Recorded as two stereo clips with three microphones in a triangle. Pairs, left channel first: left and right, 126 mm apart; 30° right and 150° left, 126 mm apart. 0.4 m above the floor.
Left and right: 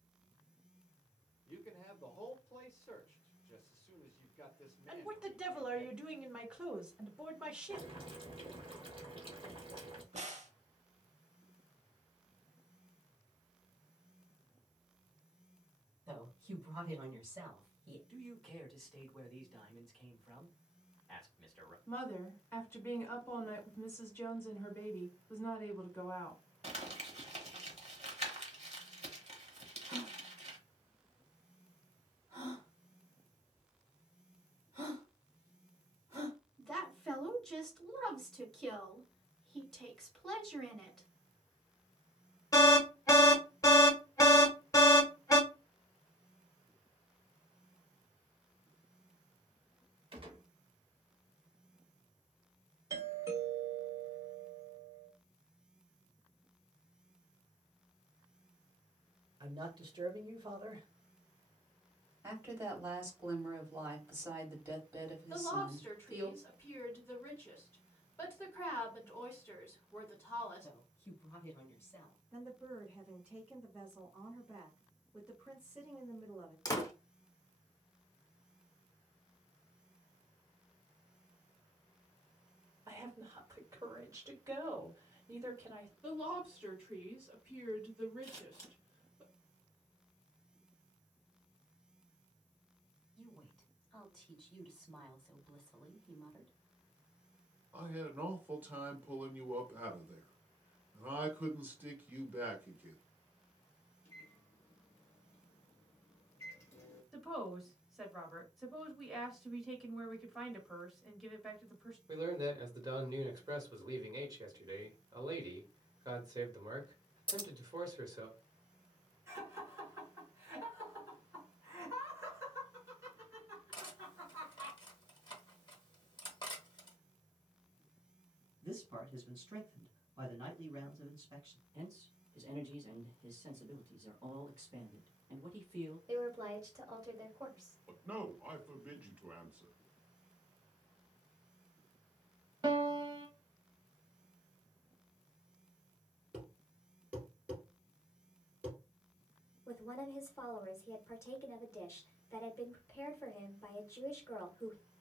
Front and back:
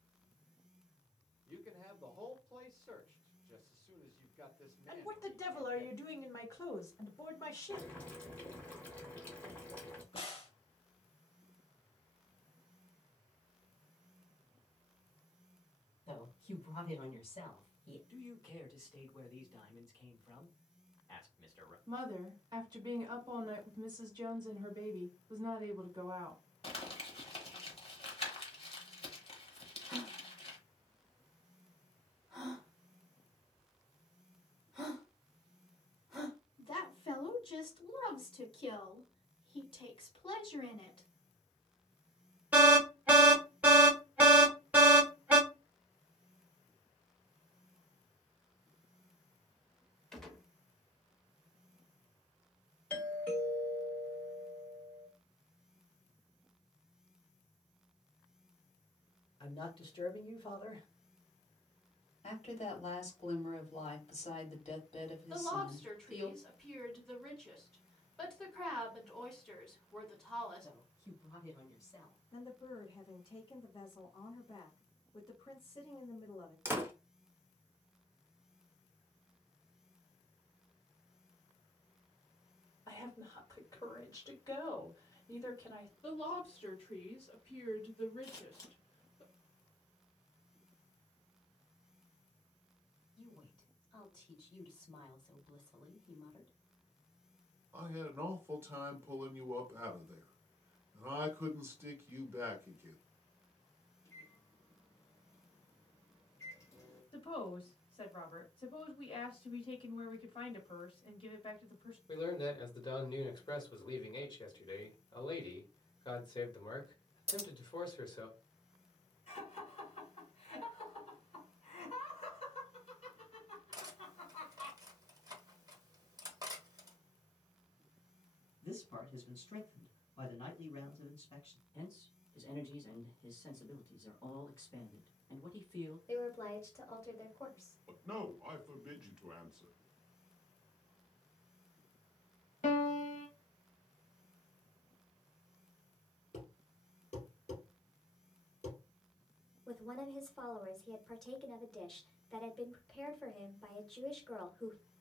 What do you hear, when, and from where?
1.5 s a man speaking: 70° left, 1.0 m
4.9 s a woman speaking: 15° right, 0.8 m
7.7 s boiling: 105° right, 1.1 m
10.1 s a crack: 70° right, 0.7 m
16.1 s a woman speaking: 25° right, 1.8 m
18.1 s a man speaking: 5° left, 1.6 m
21.9 s a woman speaking: 145° left, 1.3 m
26.6 s crumpling: 65° right, 1.0 m
29.9 s a gasp: 125° right, 1.4 m
36.6 s a woman speaking: 5° left, 1.5 m
42.5 s an alarm: 85° left, 0.9 m
50.1 s a gunshot: 115° right, 0.7 m
52.9 s a doorbell: 95° right, 1.5 m
59.4 s a man speaking: 55° right, 1.2 m
62.2 s a woman speaking: 20° right, 1.8 m
65.3 s a woman speaking: 50° left, 1.5 m
70.6 s a woman speaking: 25° left, 1.3 m
72.3 s a woman speaking: 20° right, 1.0 m
76.7 s a door slam: 100° left, 0.7 m
82.9 s a woman speaking: 55° right, 1.6 m
86.0 s a woman speaking: 15° right, 1.6 m
88.2 s scissors: 30° left, 1.4 m
93.2 s a woman speaking: 5° left, 2 m
97.7 s a man speaking: 155° right, 1.0 m
104.0 s a microwave: 30° left, 1.1 m
107.1 s a woman speaking: straight ahead, 1.3 m
112.1 s a man speaking: 50° right, 1.1 m
117.3 s scissors: 130° left, 0.5 m
119.3 s laughter: 25° right, 2 m
123.7 s cutlery clinking: 110° left, 0.8 m
128.6 s a man speaking: 45° right, 1.6 m
131.7 s a man speaking: 75° right, 0.9 m
136.1 s a woman speaking: 70° right, 1.5 m
137.9 s a man speaking: 135° right, 0.7 m
142.6 s a piano: 35° right, 0.6 m
146.3 s a thud: 10° right, 1.7 m
149.7 s a woman speaking: 50° left, 1.0 m